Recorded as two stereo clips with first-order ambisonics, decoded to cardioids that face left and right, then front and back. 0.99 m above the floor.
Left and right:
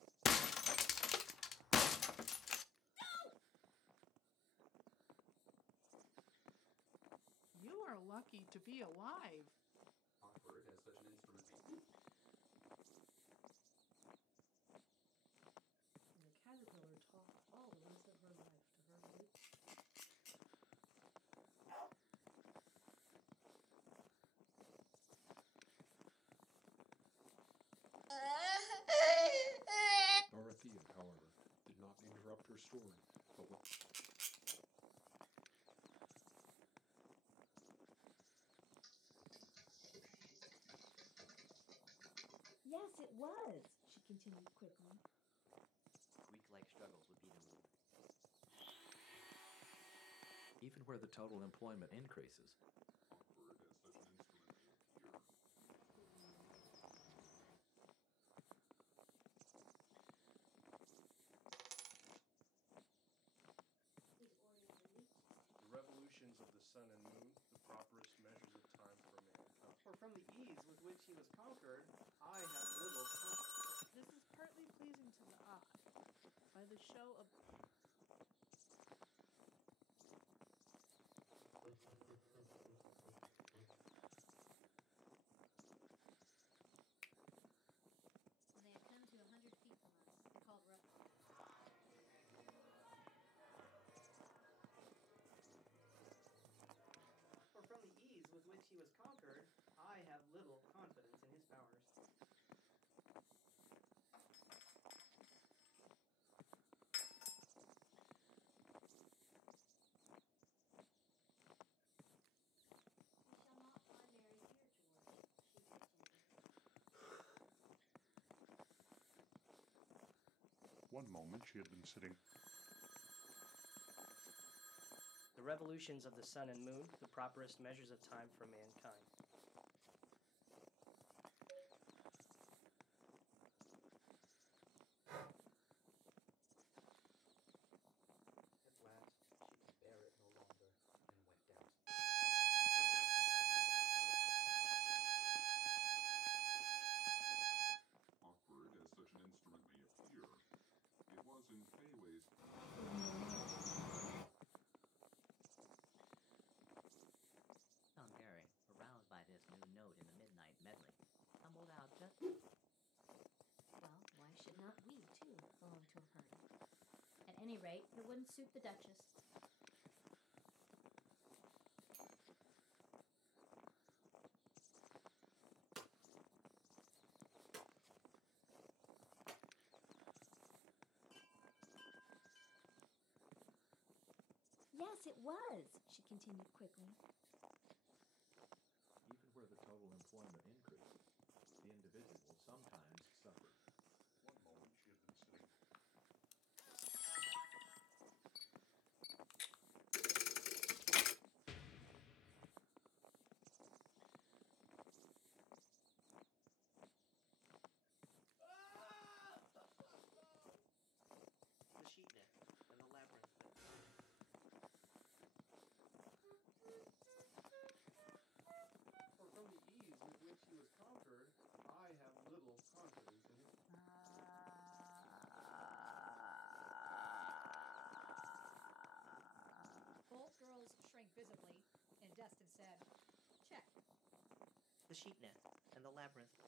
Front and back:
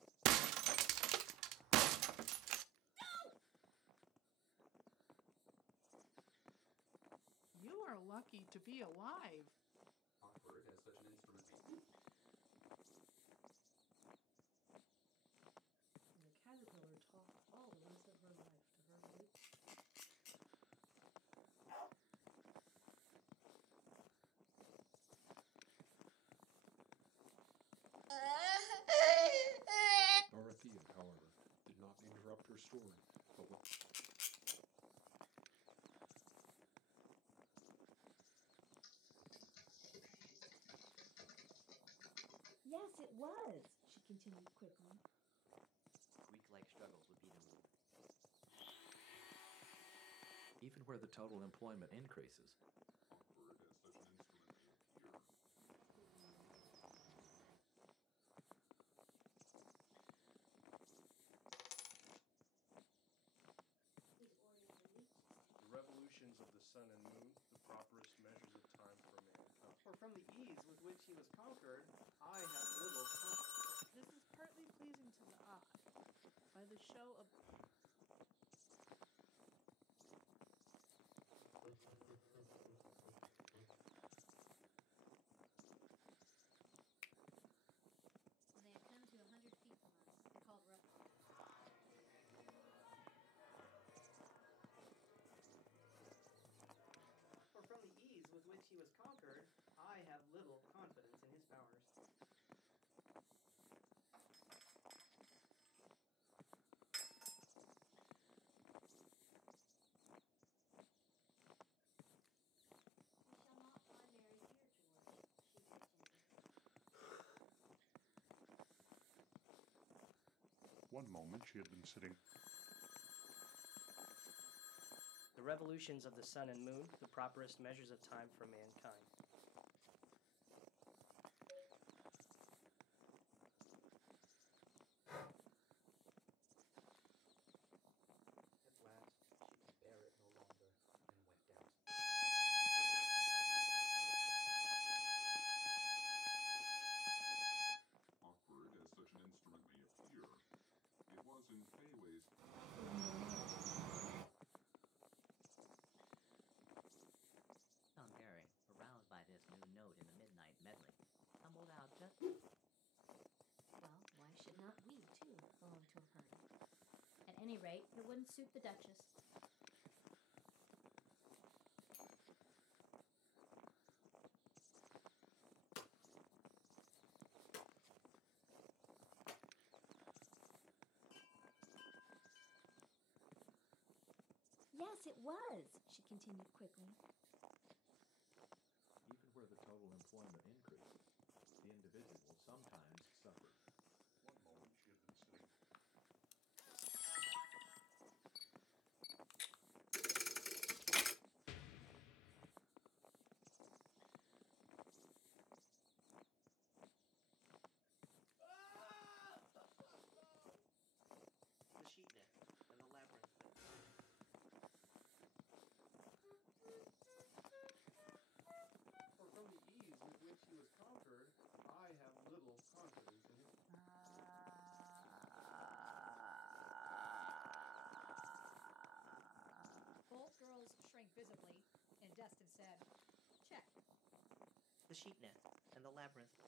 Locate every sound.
0.2 s breaking glass: 155° left, 0.6 m
3.0 s a shout: 120° left, 3.5 m
7.5 s a woman speaking: 45° left, 0.7 m
10.2 s a man speaking: 15° left, 8 m
11.7 s a whoosh: 160° left, 0.9 m
16.1 s a woman speaking: 125° right, 1.7 m
19.4 s a camera shutter: 40° left, 4 m
21.7 s a dog barking: 10° left, 4.5 m
28.1 s a baby crying: 170° right, 0.6 m
30.3 s a man speaking: 170° left, 1.1 m
33.6 s a camera shutter: 20° right, 1.3 m
38.8 s typing on a keyboard: 5° right, 5 m
42.6 s a woman speaking: 130° left, 0.9 m
46.2 s a man speaking: 175° left, 1.0 m
48.5 s a blender: 15° left, 5 m
50.6 s a man speaking: 135° left, 0.7 m
53.1 s a man speaking: 10° right, 4.5 m
55.6 s a bird: 130° left, 1.2 m
61.5 s a dropped coin: 35° right, 0.9 m
64.2 s a woman speaking: 10° left, 4.5 m
65.6 s a man speaking: 15° right, 1.8 m
69.8 s a man speaking: 30° right, 2 m
72.3 s a phone ringing: 20° left, 2.5 m
73.9 s a woman speaking: 95° left, 0.8 m
77.4 s breathing: 10° left, 1.7 m
81.3 s laughter: 10° right, 4.5 m
87.0 s a finger snap: 20° left, 0.5 m
88.5 s a woman speaking: 115° left, 2 m
90.9 s singing: 15° left, 4.5 m
97.5 s a man speaking: 5° right, 3.5 m
104.1 s a doorbell: 100° left, 2.5 m
113.3 s a woman speaking: 40° left, 3.5 m
116.9 s a cough: 15° left, 3.5 m
120.9 s a man speaking: 150° right, 0.7 m
122.2 s a phone ringing: 15° right, 6 m
125.4 s a man speaking: 15° left, 1.0 m
131.5 s a cowbell: 90° right, 1.5 m
135.1 s breathing: 55° right, 2.5 m
138.6 s a man speaking: 130° left, 3.5 m
141.9 s a violin: 80° right, 0.6 m
148.2 s a man speaking: 10° left, 7.5 m
152.4 s a bird: 145° left, 2 m
158.0 s a man speaking: 45° left, 0.7 m
162.2 s a whoosh: 5° left, 1.7 m
163.8 s a woman speaking: 130° left, 1.4 m
167.3 s a woman speaking: 15° left, 1.2 m
171.9 s a bell: 35° right, 1.6 m
175.8 s hammering: 15° right, 4 m
181.1 s a chime: 15° left, 4.5 m
184.7 s a woman speaking: 90° left, 0.6 m
189.1 s a man speaking: 20° right, 1.1 m
194.2 s a man speaking: 125° left, 3 m
195.7 s a camera shutter: 45° left, 0.5 m
199.9 s a thud: 85° left, 0.5 m
201.5 s an explosion: 30° left, 0.8 m
208.4 s crying: 30° left, 3 m
211.8 s a man speaking: 100° left, 2.0 m
213.6 s an explosion: 15° left, 5.5 m
216.2 s a flute: 75° right, 0.7 m
219.2 s a man speaking: 10° left, 5.5 m
223.7 s frying: 135° left, 1.0 m
230.1 s a woman speaking: 30° right, 1.3 m
234.9 s a man speaking: 135° right, 0.8 m